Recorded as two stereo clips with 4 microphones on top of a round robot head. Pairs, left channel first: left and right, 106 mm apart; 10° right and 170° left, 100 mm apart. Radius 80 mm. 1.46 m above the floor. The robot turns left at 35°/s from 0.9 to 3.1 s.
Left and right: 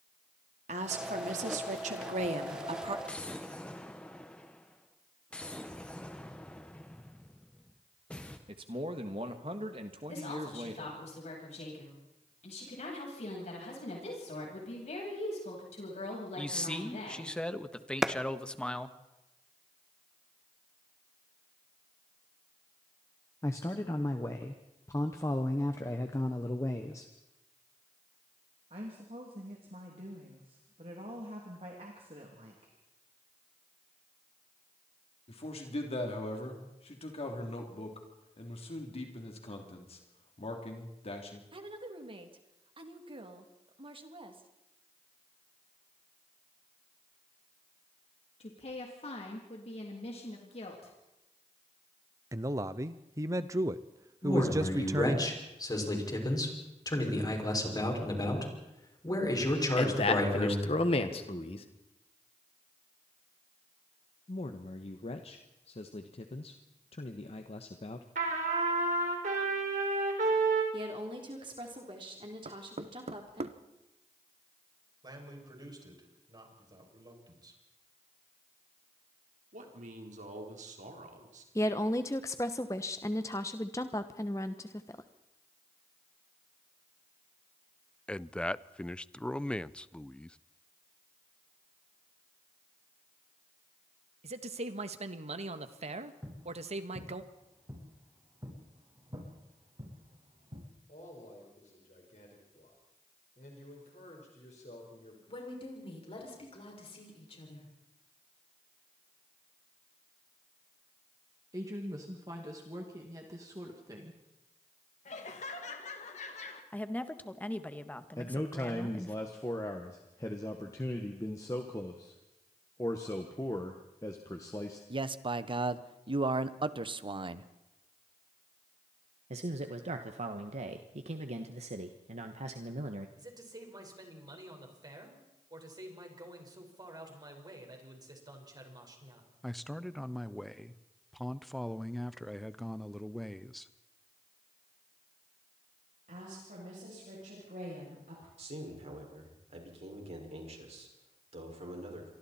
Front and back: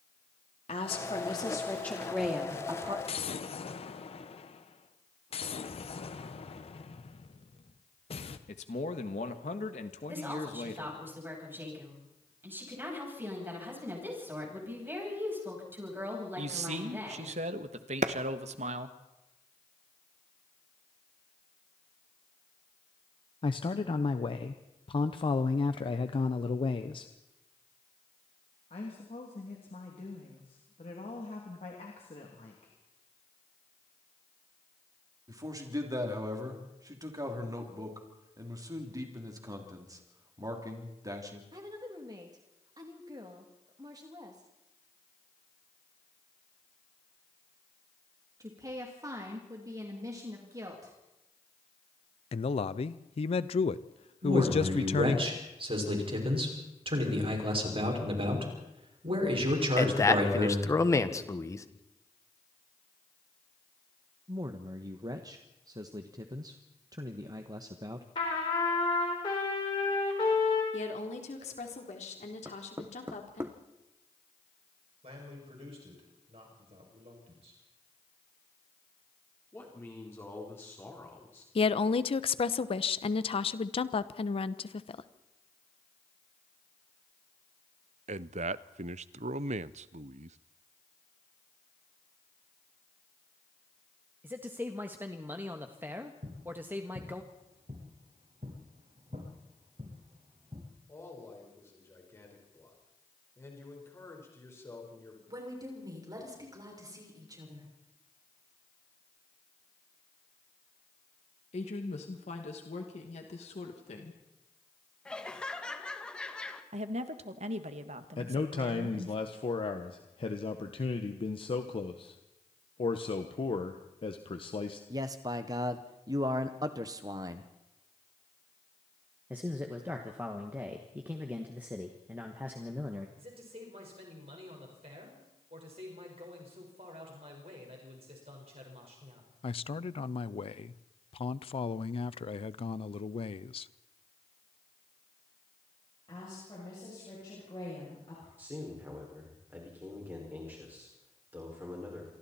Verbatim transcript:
Ask for Missus Richard Graham, apartment. It's more than one hundred twenty this years also later. She thought was the work of Jacob, and she could not help feeling that a husband of this sort would be very useful to a girl who liked to lie in bed. You see, she said, with the faint shadow of a smile. I started on my way, Pont following after I had gone a little ways. I'm supposing it's my doings, but it all happened by accident, like. Before she did that, however, she took out her notebook and was soon deep in its contents, marking, dashing. I have another roommate, a new girl, Marcia West. To pay a fine would be an admission of guilt. In the lobby, he met Druid, who was just returning. Wretch, says Lady Tippins, turning the eyeglass about and about. Where is your charge? As that finished the romance, Louise. Mortimer, you wretch, says Lady Tippins, turning the eyeglass about. He had only to express a wish, and Natasha would jump up and... Lamley produced it, not without reluctance. What means all this sorrows? He had only to express a wish, and Natasha would jump up and run to fulfill it. And that finished the romance, Louise. Is it to save my spending money on the fair, or to save my go... All life is a gigantic bluff, and you encouraged yourself in your... When we do meet, let us be glad to see each other. Adrian mustn't find us working at this sort of thing. I have never told anybody about them. At no time in these last four hours had his opportunity been so close, or so poor, as precise. Yes, by God, you are an utter swine. As soon as it was dark the following day, he came again to the city, and on passing the milliner... Is it to save my spending money on the fair, or to save my going so far out of my way that you insist on Chermashnia? I started on my way, Pont following after I had gone a little ways. Ask for Missus Richard Graham. Soon, however, I became again anxious, though from another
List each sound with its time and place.
0.7 s a woman speaking: 55° right, 2.5 m; by 3.0 s 130° right, 2.5 m
3.1 s an explosion: 10° left, 1.4 m
8.5 s a man speaking: 35° right, 1.6 m
10.1 s a woman speaking: 100° left, 10 m
16.4 s a man speaking: 170° left, 1.5 m
18.0 s a clap: 175° right, 1.1 m
23.4 s a man speaking: 25° left, 1.1 m
28.7 s a woman speaking: 45° right, 3 m
35.3 s a man speaking: 115° left, 3 m
41.5 s a woman speaking: 130° right, 3 m
48.4 s a woman speaking: 115° left, 3 m
52.3 s a man speaking: 25° right, 0.6 m
54.2 s a man speaking: 145° left, 6 m
59.8 s a man speaking: 50° left, 1.6 m
64.3 s a man speaking: 120° left, 1.3 m
68.2 s a trumpet: 65° right, 4.5 m
70.7 s a woman speaking: 35° right, 3.5 m
72.5 s knocking: 115° right, 1.0 m
75.0 s a man speaking: 140° right, 7 m
79.5 s a man speaking: 85° right, 4 m
81.5 s a woman speaking: 20° left, 1.0 m
88.1 s a man speaking: 170° left, 0.6 m
94.2 s a man speaking: 110° right, 1.6 m
96.2 s footsteps: 175° right, 8 m; by 100.7 s 130° right, 8.5 m
100.9 s a man speaking: 55° left, 5 m
105.3 s a woman speaking: 120° left, 6.5 m
111.5 s a woman speaking: 25° right, 2 m
115.0 s laughter: 70° left, 2.5 m
116.7 s a woman speaking: 165° left, 1.7 m
118.2 s a man speaking: 25° left, 1.3 m
124.9 s a man speaking: 130° right, 1.3 m
129.3 s a man speaking: 110° right, 1.3 m
133.2 s a man speaking: 145° right, 5 m
139.4 s a man speaking: straight ahead, 0.7 m
146.1 s a woman speaking: 70° right, 8 m
148.4 s a man speaking: 115° right, 6 m